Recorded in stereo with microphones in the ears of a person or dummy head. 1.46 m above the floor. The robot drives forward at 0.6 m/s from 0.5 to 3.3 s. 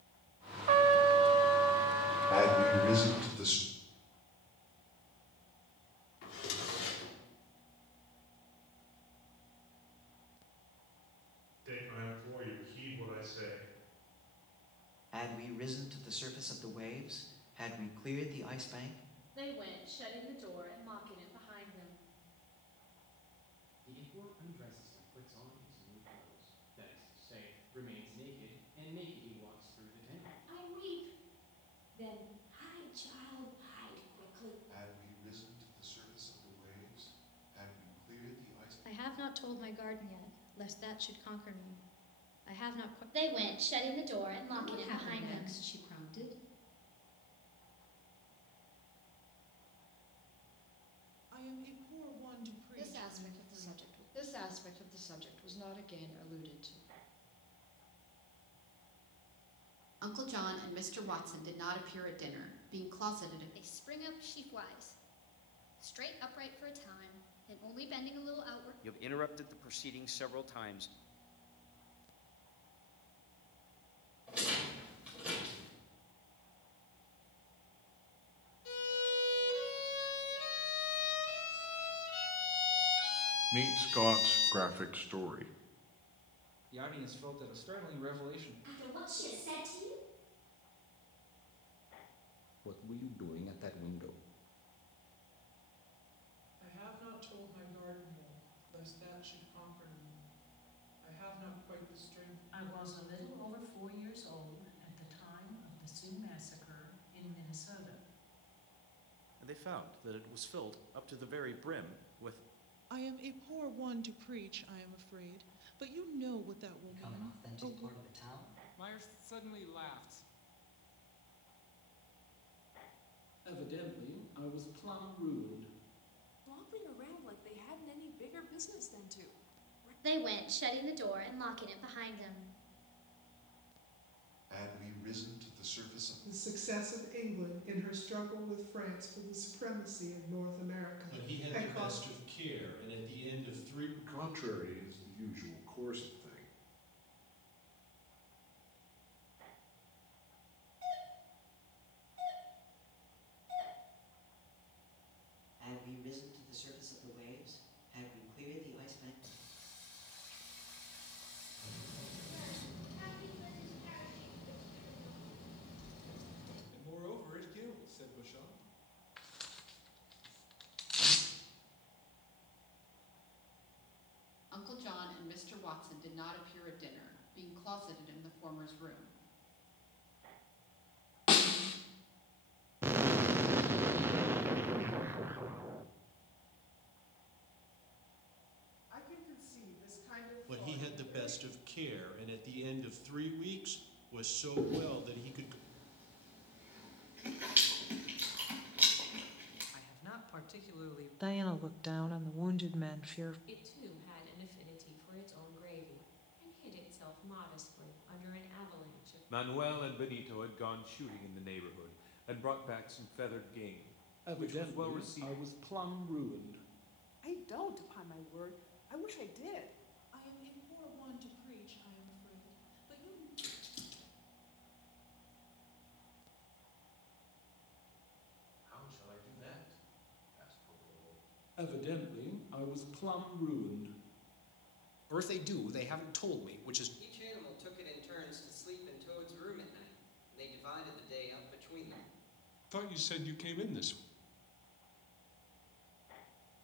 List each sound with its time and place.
0.7 s a trumpet: 25° right (ahead or behind), 0.5 m; by 3.2 s 10° right (ahead or behind), 1.6 m
2.3 s a man speaking: centre (ahead or behind), 2.5 m
6.2 s a drawer: 65° left (ahead or behind), 2.5 m
11.7 s a man speaking: 85° right, 3.5 m
15.1 s a man speaking: centre (ahead or behind), 1.9 m
19.4 s a woman speaking: 15° right (ahead or behind), 3.5 m
23.9 s a man speaking: 15° right (ahead or behind), 1.9 m
30.5 s a woman speaking: 45° right (ahead or behind), 5.5 m
34.7 s a man speaking: 30° right (ahead or behind), 5.5 m
38.9 s a woman speaking: 45° left (ahead or behind), 1.2 m
43.1 s a woman speaking: 35° right (ahead or behind), 1.6 m
44.5 s a woman speaking: 50° left (ahead or behind), 2 m
51.3 s a woman speaking: 55° right (ahead or behind), 1.5 m
52.8 s a woman speaking: 50° right (ahead or behind), 1.2 m
54.1 s a woman speaking: 5° left (ahead or behind), 1.9 m
60.0 s a woman speaking: 70° right (ahead or behind), 1.5 m
63.5 s a woman speaking: 65° left (ahead or behind), 1.5 m
68.8 s a man speaking: 65° left (ahead or behind), 0.6 m
74.3 s a rattle: 5° right (ahead or behind), 5.5 m
78.7 s a violin: 70° left (ahead or behind), 3.5 m
83.5 s a man speaking: 5° right (ahead or behind), 0.9 m
86.7 s a man speaking: 30° right (ahead or behind), 1.6 m
88.6 s a woman speaking: 60° right (ahead or behind), 5 m
92.6 s a man speaking: 70° left (ahead or behind), 0.7 m
96.6 s a woman speaking: 60° right (ahead or behind), 4.5 m
102.5 s a woman speaking: 85° left, 5 m
109.4 s a man speaking: 65° right (ahead or behind), 0.8 m
112.9 s a woman speaking: 55° right (ahead or behind), 0.6 m
116.9 s a man speaking: 5° right (ahead or behind), 4.5 m
118.8 s a man speaking: 65° left (ahead or behind), 1.2 m
123.5 s a man speaking: 70° left (ahead or behind), 4 m
126.5 s a woman speaking: 65° left (ahead or behind), 1.2 m
130.0 s a woman speaking: 60° right (ahead or behind), 1.2 m
134.5 s a man speaking: 70° right (ahead or behind), 2.5 m
136.2 s a woman speaking: 45° right (ahead or behind), 1.4 m
141.1 s a man speaking: 60° right (ahead or behind), 6.5 m
144.0 s a man speaking: 10° right (ahead or behind), 2.5 m
150.8 s a doorbell: 70° right (ahead or behind), 3 m
155.6 s a man speaking: 40° right (ahead or behind), 7 m
159.2 s singing: 10° left (ahead or behind), 3.5 m
161.6 s a child speaking: 50° left (ahead or behind), 4 m
166.7 s a man speaking: 35° left (ahead or behind), 3 m
169.2 s tearing paper: centre (ahead or behind), 1.2 m
174.5 s a woman speaking: 30° left (ahead or behind), 2.5 m
181.3 s a snare drum: 25° left (ahead or behind), 1.1 m
182.8 s an explosion: 15° right (ahead or behind), 0.6 m
188.9 s a woman speaking: 75° left (ahead or behind), 2.5 m
190.5 s a man speaking: 85° right, 1.2 m
194.6 s chewing: 15° right (ahead or behind), 2.5 m
199.7 s a man speaking: 75° left (ahead or behind), 1.3 m
201.2 s a woman speaking: 5° right (ahead or behind), 0.6 m
203.5 s a woman speaking: 80° left, 2.5 m
209.3 s a man speaking: 55° left (ahead or behind), 0.6 m
214.3 s a man speaking: 15° right (ahead or behind), 0.9 m
217.2 s a woman speaking: 35° left (ahead or behind), 0.9 m
220.1 s a woman speaking: 80° left, 3.5 m
223.4 s a crack: 35° left (ahead or behind), 4 m
228.7 s a man speaking: 10° right (ahead or behind), 7 m
231.6 s a man speaking: 60° left (ahead or behind), 1.8 m
235.1 s a man speaking: 85° left, 1.0 m
237.0 s a man speaking: 80° left, 3.5 m
242.7 s a man speaking: 40° left (ahead or behind), 1.0 m